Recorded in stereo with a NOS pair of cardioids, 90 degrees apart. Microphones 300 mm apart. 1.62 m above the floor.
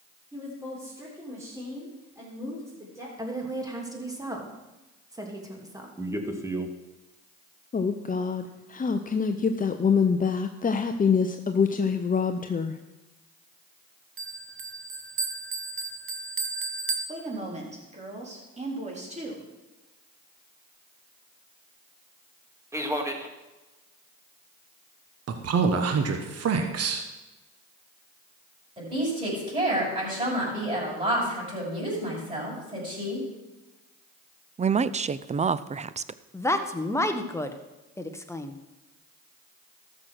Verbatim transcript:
He was both stricken with shame and moved to the depth. Evidently it has to be so, said he to himself. We get the feel. Oh God, how can I give that woman back the happiness of which I have robbed her? Wait a moment, girls, and boys too. He's wounded. Upon a hundred francs. The beast takes care I shall not be at a loss how to amuse myself, said she. We might shake them off, perhaps, but... That's mighty good, it exclaimed.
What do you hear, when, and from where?
0.3 s a woman speaking: 10° right, 4 m
3.2 s a woman speaking: 10° right, 3 m
6.0 s a man speaking: 10° right, 1.7 m
7.7 s a woman speaking: 25° left, 0.7 m
14.2 s a bell: 45° right, 1.3 m
17.1 s a woman speaking: 25° right, 4 m
22.7 s a man speaking: 10° right, 1.9 m
25.3 s a man speaking: 55° right, 1.4 m
28.8 s a woman speaking: 15° right, 6.5 m
34.6 s a woman speaking: 25° right, 0.5 m
36.3 s a woman speaking: 10° left, 1.2 m